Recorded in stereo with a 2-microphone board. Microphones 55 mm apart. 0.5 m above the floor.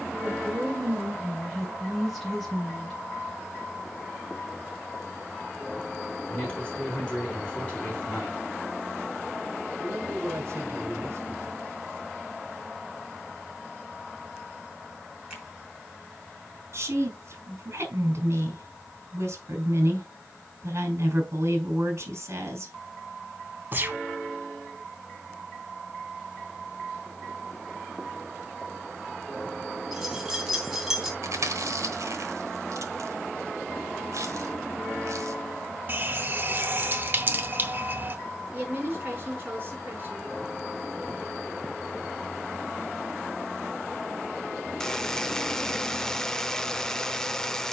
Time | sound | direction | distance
0.2 | a woman speaking | 20° right (ahead or behind) | 2 m
6.3 | a man speaking | 20° left (ahead or behind) | 4 m
9.8 | a man speaking | 60° right (ahead or behind) | 2 m
15.3 | a finger snap | 20° right (ahead or behind) | 4.5 m
16.7 | a woman speaking | 55° right (ahead or behind) | 3 m
23.7 | a gunshot | 40° right (ahead or behind) | 0.9 m
29.9 | keys jangling | 10° right (ahead or behind) | 3 m
31.2 | chewing | 70° right (ahead or behind) | 1.0 m
35.9 | a running tap | 40° right (ahead or behind) | 0.7 m
38.5 | a woman speaking | 35° right (ahead or behind) | 4.5 m
44.8 | a buzzer | 10° left (ahead or behind) | 0.5 m